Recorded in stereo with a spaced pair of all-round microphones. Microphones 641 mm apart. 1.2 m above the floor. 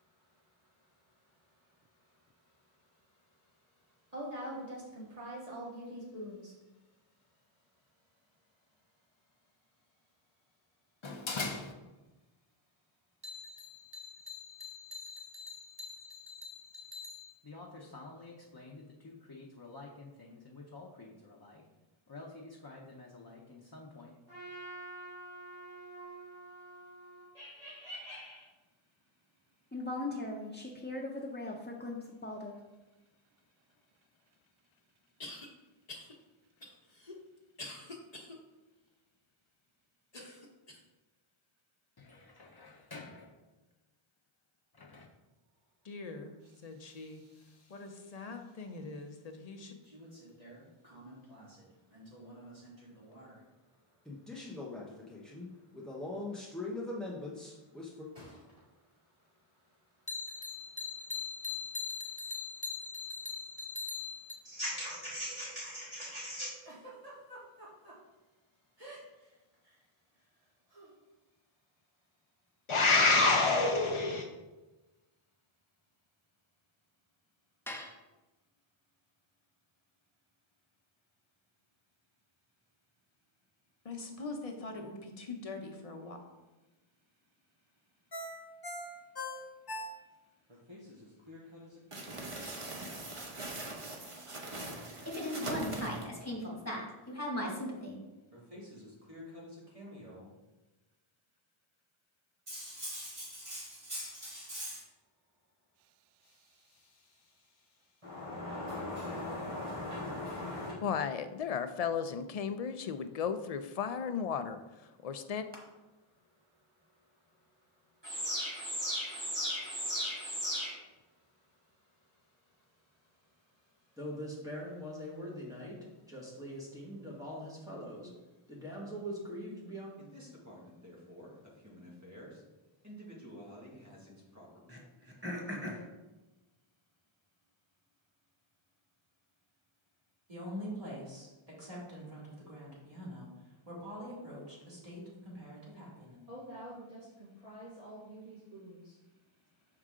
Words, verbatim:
Oh, thou who dost comprise all beauty's boons. The author solemnly explained that the two creeds were alike in things in which all creeds are alike, or else he described them as alike in some point. Involuntarily, she peered over the rail for a glimpse of Balder. Dear, said she, what a sad thing it is that he should... She would sit there, calm and placid, until one of us entered the water. Conditional ratification, with a long string of amendments, was... Pro- I suppose they thought it would be too dirty for a walk. Our face is as clear cut as it can. If it is one quite as painful as that, you have my sympathy. Her face is as clear cut as a cameo. Why, there are fellows in Cambridge who would go through fire and water, or stand... Though this baron was a worthy knight, justly esteemed of all his fellows, the damsel was grieved beyond... In this department, therefore, of human affairs, individuality has its proper... The only place, except in front of the grand piano, where Polly approached a state of comparative happiness. O thou who dost comprise all beauty's boons.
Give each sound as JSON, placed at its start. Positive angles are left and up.
{"t": 4.1, "sound": "a woman speaking", "side_deg": -70, "distance_m": 2.0}
{"t": 11.0, "sound": "a door slam", "side_deg": 50, "distance_m": 0.7}
{"t": 13.2, "sound": "a bell", "side_deg": -35, "distance_m": 1.1}
{"t": 17.4, "sound": "a man speaking", "side_deg": 40, "distance_m": 0.7}
{"t": 24.3, "sound": "a trumpet", "side_deg": -35, "distance_m": 2.5}
{"t": 27.4, "sound": "laughter", "side_deg": -70, "distance_m": 1.5}
{"t": 29.7, "sound": "a woman speaking", "side_deg": 15, "distance_m": 0.6}
{"t": 35.2, "sound": "a cough", "side_deg": 75, "distance_m": 1.1}
{"t": 42.0, "sound": "a cupboard door", "side_deg": 40, "distance_m": 0.7}
{"t": 45.9, "sound": "a woman speaking", "side_deg": 75, "distance_m": 0.9}
{"t": 49.8, "sound": "a man speaking", "side_deg": -85, "distance_m": 3.0}
{"t": 54.0, "sound": "a man speaking", "side_deg": 0, "distance_m": 0.8}
{"t": 58.1, "sound": "a thud", "side_deg": -60, "distance_m": 2.0}
{"t": 60.1, "sound": "a bell", "side_deg": 10, "distance_m": 0.6}
{"t": 64.5, "sound": "scissors", "side_deg": -75, "distance_m": 3.0}
{"t": 66.7, "sound": "a giggle", "side_deg": -70, "distance_m": 2.0}
{"t": 72.7, "sound": "a scream", "side_deg": 50, "distance_m": 0.6}
{"t": 77.7, "sound": "dishes clattering", "side_deg": 5, "distance_m": 0.6}
{"t": 83.8, "sound": "a woman speaking", "side_deg": 65, "distance_m": 1.0}
{"t": 88.1, "sound": "a ringtone", "side_deg": 40, "distance_m": 0.7}
{"t": 90.5, "sound": "a man speaking", "side_deg": -45, "distance_m": 1.2}
{"t": 91.9, "sound": "crumpling", "side_deg": -55, "distance_m": 0.9}
{"t": 95.0, "sound": "a woman speaking", "side_deg": 25, "distance_m": 1.8}
{"t": 98.3, "sound": "a man speaking", "side_deg": -60, "distance_m": 2.5}
{"t": 102.5, "sound": "cutlery clinking", "side_deg": -50, "distance_m": 2.0}
{"t": 108.0, "sound": "a sliding door", "side_deg": -55, "distance_m": 3.5}
{"t": 110.8, "sound": "a woman speaking", "side_deg": 70, "distance_m": 0.6}
{"t": 115.5, "sound": "crushing", "side_deg": -15, "distance_m": 1.1}
{"t": 118.0, "sound": "an alarm", "side_deg": -40, "distance_m": 2.5}
{"t": 124.0, "sound": "a man speaking", "side_deg": -5, "distance_m": 1.6}
{"t": 130.0, "sound": "a man speaking", "side_deg": -25, "distance_m": 1.8}
{"t": 134.7, "sound": "throat clearing", "side_deg": -20, "distance_m": 1.2}
{"t": 140.3, "sound": "a woman speaking", "side_deg": -65, "distance_m": 2.0}
{"t": 146.3, "sound": "a woman speaking", "side_deg": -75, "distance_m": 1.7}